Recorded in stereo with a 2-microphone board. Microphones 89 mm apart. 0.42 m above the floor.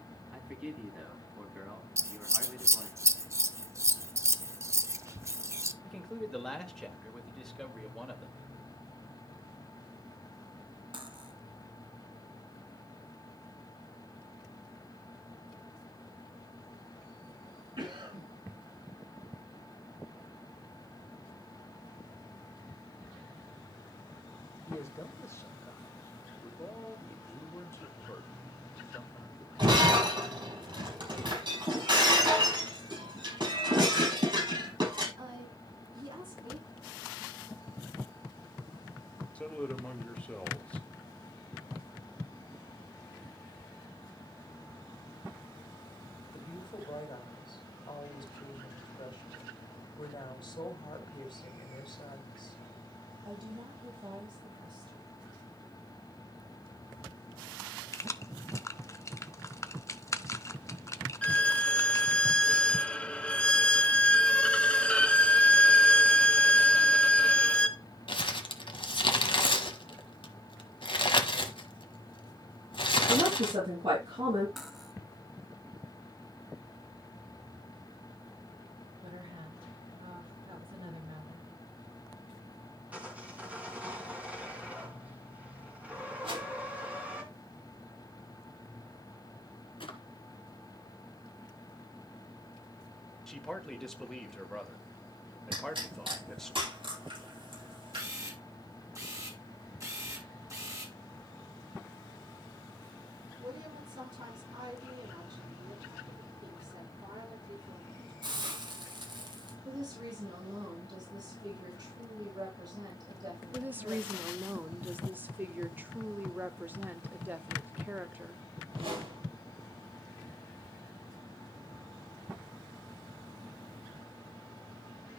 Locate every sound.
0.3 s a man speaking: 15° right (ahead or behind), 3 m
2.0 s scissors: 30° right (ahead or behind), 0.6 m
5.8 s a man speaking: 5° left (ahead or behind), 1.6 m
10.9 s cutlery clinking: 70° right (ahead or behind), 1.5 m
17.8 s a cough: 60° right (ahead or behind), 5 m
24.7 s a man speaking: 30° left (ahead or behind), 1.9 m
29.6 s breaking glass: 60° right (ahead or behind), 4.5 m
35.2 s a woman speaking: 65° right (ahead or behind), 4.5 m
39.4 s a man speaking: 15° left (ahead or behind), 1.6 m
46.3 s a woman speaking: 60° left (ahead or behind), 3 m
53.2 s a woman speaking: 60° right (ahead or behind), 3 m
57.9 s keys jangling: 35° left (ahead or behind), 0.6 m
61.2 s a violin: 15° left (ahead or behind), 0.7 m
68.1 s crumpling: 70° left (ahead or behind), 1.4 m
73.1 s a woman speaking: 75° right (ahead or behind), 6 m
74.6 s cutlery clinking: 5° right (ahead or behind), 1.5 m
79.0 s a woman speaking: 80° right, 7 m
82.9 s sawing: 15° right (ahead or behind), 3 m
86.2 s a whoosh: 85° right, 9 m
89.8 s a drawer: 75° left (ahead or behind), 1.6 m
93.3 s a man speaking: 5° left (ahead or behind), 1.6 m
95.5 s a pop: 75° right (ahead or behind), 5 m
97.9 s a camera shutter: 35° right (ahead or behind), 2.5 m
103.4 s a woman speaking: 65° right (ahead or behind), 6 m
108.2 s a hiss: 55° right (ahead or behind), 1.7 m
109.7 s a woman speaking: 55° right (ahead or behind), 4.5 m
113.5 s a woman speaking: 20° right (ahead or behind), 0.8 m
118.7 s a whoosh: 85° right, 9 m